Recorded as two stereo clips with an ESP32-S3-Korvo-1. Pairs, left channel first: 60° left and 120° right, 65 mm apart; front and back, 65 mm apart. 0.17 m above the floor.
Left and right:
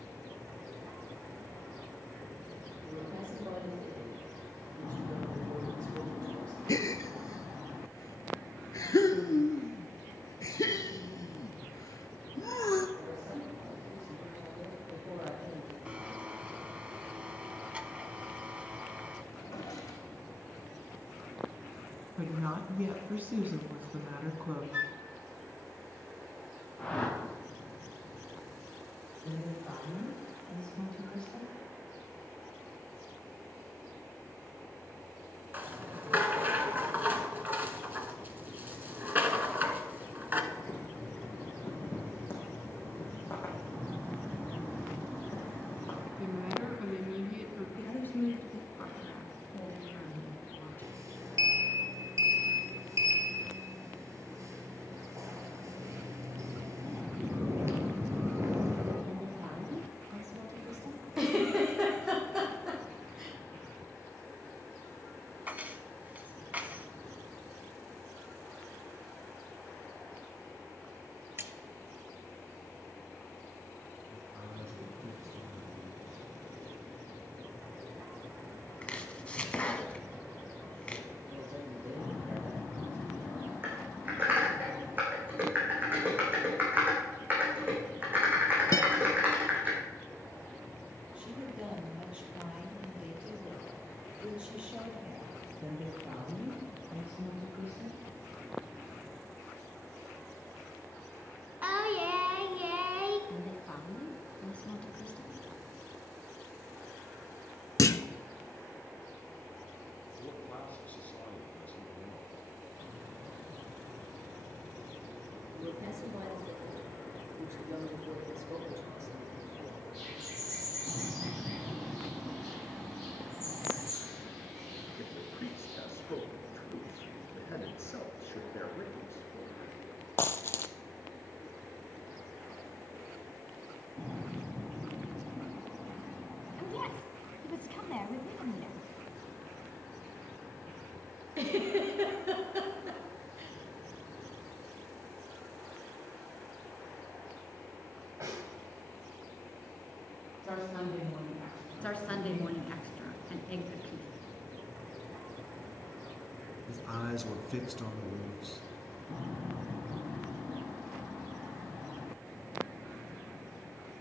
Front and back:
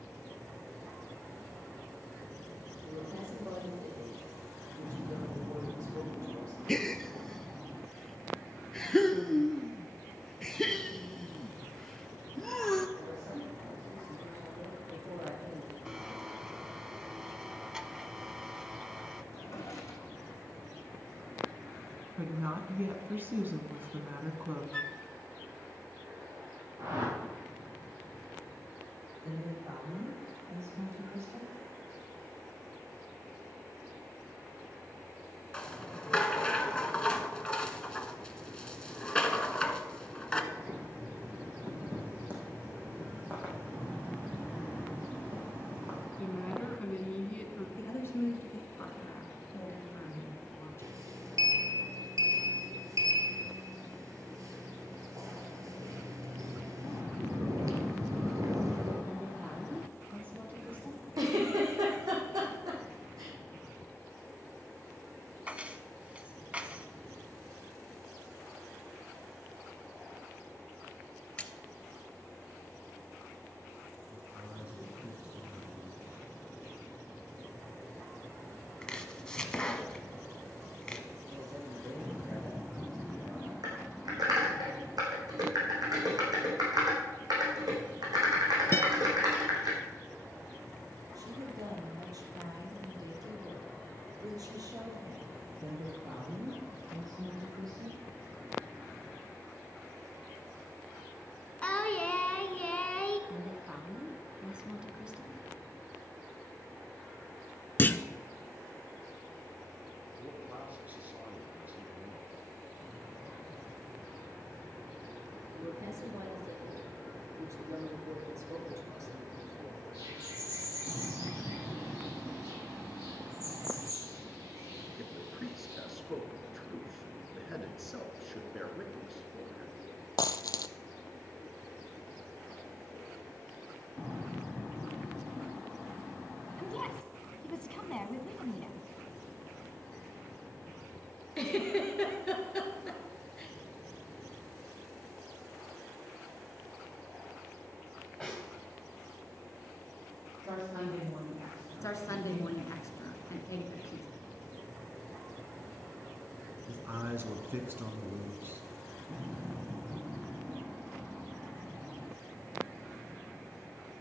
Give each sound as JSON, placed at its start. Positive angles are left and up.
{"t": 2.8, "sound": "a woman speaking", "azimuth_deg": -150, "distance_m": 7.0}
{"t": 6.7, "sound": "a gasp", "azimuth_deg": 80, "distance_m": 0.8}
{"t": 13.0, "sound": "a man speaking", "azimuth_deg": -165, "distance_m": 6.0}
{"t": 15.8, "sound": "a blender", "azimuth_deg": -120, "distance_m": 0.7}
{"t": 19.3, "sound": "a drawer", "azimuth_deg": 40, "distance_m": 3.0}
{"t": 22.2, "sound": "a woman speaking", "azimuth_deg": -155, "distance_m": 1.4}
{"t": 24.7, "sound": "a flute", "azimuth_deg": -65, "distance_m": 0.5}
{"t": 26.8, "sound": "a whoosh", "azimuth_deg": 140, "distance_m": 4.5}
{"t": 29.2, "sound": "a woman speaking", "azimuth_deg": 140, "distance_m": 7.0}
{"t": 35.5, "sound": "a rattle", "azimuth_deg": -70, "distance_m": 1.2}
{"t": 40.5, "sound": "boiling", "azimuth_deg": 120, "distance_m": 4.0}
{"t": 46.2, "sound": "a woman speaking", "azimuth_deg": -55, "distance_m": 1.6}
{"t": 47.8, "sound": "a woman speaking", "azimuth_deg": 25, "distance_m": 2.0}
{"t": 50.8, "sound": "a sliding door", "azimuth_deg": -150, "distance_m": 1.6}
{"t": 57.1, "sound": "snoring", "azimuth_deg": -160, "distance_m": 2.5}
{"t": 59.0, "sound": "a woman speaking", "azimuth_deg": -120, "distance_m": 5.5}
{"t": 61.2, "sound": "a giggle", "azimuth_deg": 160, "distance_m": 3.0}
{"t": 65.5, "sound": "keys jangling", "azimuth_deg": -140, "distance_m": 0.8}
{"t": 71.4, "sound": "a splash", "azimuth_deg": -70, "distance_m": 0.8}
{"t": 74.1, "sound": "a man speaking", "azimuth_deg": -120, "distance_m": 2.0}
{"t": 78.8, "sound": "chopping", "azimuth_deg": 50, "distance_m": 1.3}
{"t": 81.3, "sound": "a man speaking", "azimuth_deg": -165, "distance_m": 7.0}
{"t": 83.6, "sound": "typing on a keyboard", "azimuth_deg": 180, "distance_m": 4.5}
{"t": 88.7, "sound": "a guitar", "azimuth_deg": 40, "distance_m": 0.8}
{"t": 91.2, "sound": "a woman speaking", "azimuth_deg": 170, "distance_m": 4.0}
{"t": 95.6, "sound": "a woman speaking", "azimuth_deg": 180, "distance_m": 3.0}
{"t": 101.6, "sound": "singing", "azimuth_deg": -65, "distance_m": 1.1}
{"t": 103.3, "sound": "a woman speaking", "azimuth_deg": 120, "distance_m": 1.4}
{"t": 107.8, "sound": "a clunk", "azimuth_deg": 50, "distance_m": 0.5}
{"t": 110.2, "sound": "a man speaking", "azimuth_deg": 125, "distance_m": 2.0}
{"t": 115.5, "sound": "a woman speaking", "azimuth_deg": -150, "distance_m": 3.0}
{"t": 119.9, "sound": "a bird", "azimuth_deg": 160, "distance_m": 5.5}
{"t": 125.0, "sound": "a man speaking", "azimuth_deg": 95, "distance_m": 1.8}
{"t": 130.2, "sound": "a dropped coin", "azimuth_deg": 10, "distance_m": 0.5}
{"t": 136.6, "sound": "a woman speaking", "azimuth_deg": 50, "distance_m": 1.0}
{"t": 141.4, "sound": "a giggle", "azimuth_deg": -80, "distance_m": 1.9}
{"t": 148.2, "sound": "a snare drum", "azimuth_deg": -85, "distance_m": 4.0}
{"t": 150.4, "sound": "a woman speaking", "azimuth_deg": 150, "distance_m": 6.0}
{"t": 151.8, "sound": "a woman speaking", "azimuth_deg": 0, "distance_m": 1.8}
{"t": 156.7, "sound": "a man speaking", "azimuth_deg": 150, "distance_m": 1.4}